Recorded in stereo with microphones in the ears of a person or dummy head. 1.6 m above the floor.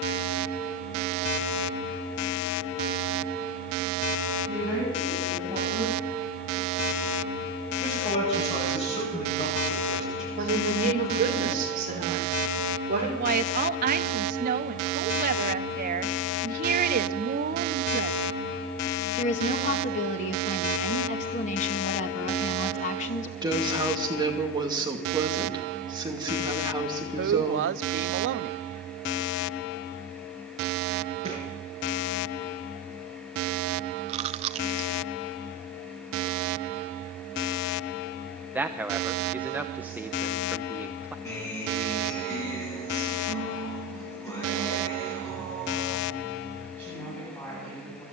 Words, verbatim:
This collection size is certainly not for prestige. But in the name of goodness, said I, what am Why, it's all ice and snow and cold weather out there, and here it is warm and pleasant. There is no possibility of finding any explanation whatever of Hamlet's actions. Joe's house never was so pleasant since he had a house of his Who own. was P. Maloney? That, however, is enough to save them from being plucked.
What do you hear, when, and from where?
4.5 s a woman speaking: 5° right (ahead or behind), 9 m
7.8 s a man speaking: 35° left (ahead or behind), 9.5 m
10.3 s a woman speaking: 40° right (ahead or behind), 6 m
13.2 s a woman speaking: 45° right (ahead or behind), 1.2 m
19.2 s a woman speaking: 40° left (ahead or behind), 1.9 m
23.4 s a woman speaking: 15° right (ahead or behind), 2.5 m
27.2 s a man speaking: 60° right (ahead or behind), 0.7 m
31.2 s a thud: 30° right (ahead or behind), 8 m
34.1 s chewing: 30° right (ahead or behind), 0.5 m
38.5 s a man speaking: 5° right (ahead or behind), 0.8 m
41.2 s a guitar: 20° left (ahead or behind), 10 m
46.8 s a woman speaking: 10° left (ahead or behind), 9.5 m